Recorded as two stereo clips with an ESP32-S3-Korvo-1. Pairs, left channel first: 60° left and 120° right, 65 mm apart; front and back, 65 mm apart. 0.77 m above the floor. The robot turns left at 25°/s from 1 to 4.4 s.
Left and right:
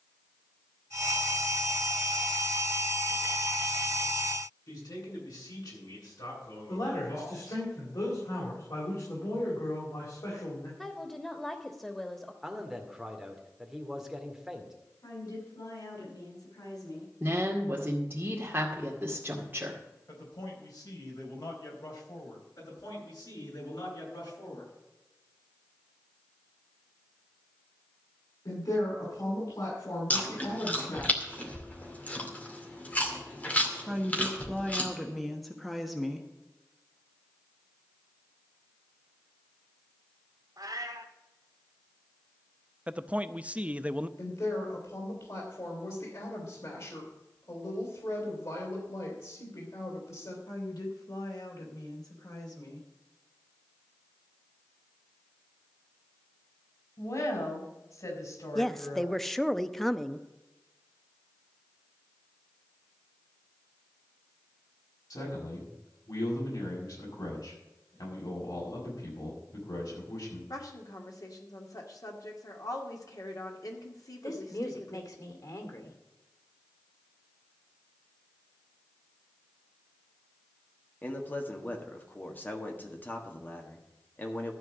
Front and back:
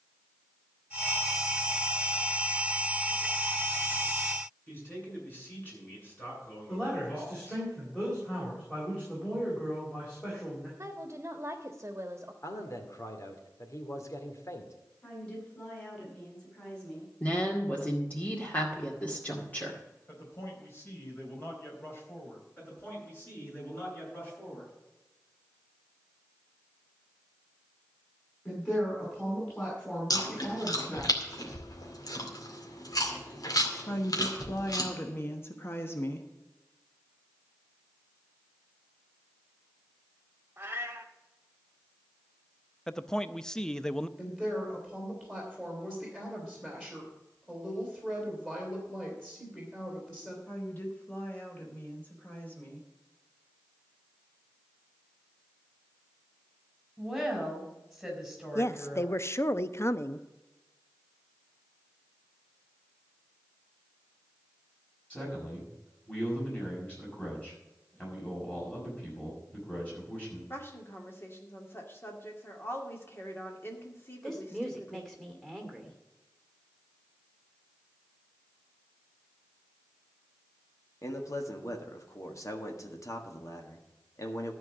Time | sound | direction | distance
4.7 | a man speaking | 60° left | 7.5 m
6.7 | a man speaking | 75° left | 4 m
10.8 | a woman speaking | 135° left | 1.2 m
12.4 | a man speaking | 35° right | 1.9 m
15.0 | a woman speaking | 75° left | 5.5 m
17.2 | a woman speaking | 60° right | 2 m
20.1 | a man speaking | 55° left | 4 m
22.6 | a man speaking | 60° left | 7 m
28.4 | a woman speaking | 70° left | 6.5 m
30.1 | chewing | 5° right | 2 m
33.9 | a woman speaking | 30° right | 1.3 m
40.6 | a cat meowing | 120° right | 1.5 m
42.9 | a man speaking | 70° right | 0.5 m
44.2 | a woman speaking | 85° left | 3.5 m
50.5 | a woman speaking | 65° left | 3.5 m
57.0 | a woman speaking | 90° left | 4 m
58.5 | a woman speaking | 25° right | 0.5 m
65.1 | a man speaking | 70° left | 6.5 m
70.5 | a woman speaking | 50° left | 2 m
74.2 | a woman speaking | 85° left | 2.5 m
81.0 | a man speaking | 5° left | 1.6 m